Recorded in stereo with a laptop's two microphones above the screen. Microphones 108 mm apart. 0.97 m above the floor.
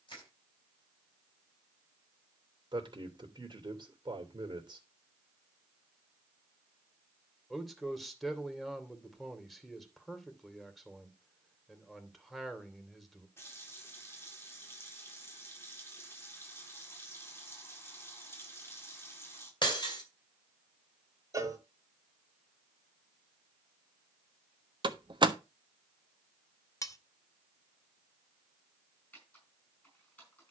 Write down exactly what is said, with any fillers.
That gave the fugitives five minutes. Oates goes steadily on with the ponies. He is perfectly excellent and untiring in his devotion.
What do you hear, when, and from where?
0.1 s crushing: 50° left (ahead or behind), 5.5 m
2.7 s a man speaking: 45° right (ahead or behind), 3 m
7.5 s a man speaking: centre (ahead or behind), 2.5 m
13.4 s a running tap: 25° left (ahead or behind), 1.9 m
19.6 s breaking glass: 45° left (ahead or behind), 2 m
21.3 s a cowbell: 30° right (ahead or behind), 3 m
24.8 s a door slam: 45° right (ahead or behind), 1.2 m
26.8 s cutlery clinking: 30° left (ahead or behind), 0.7 m
29.1 s typing on a keyboard: 15° left (ahead or behind), 5 m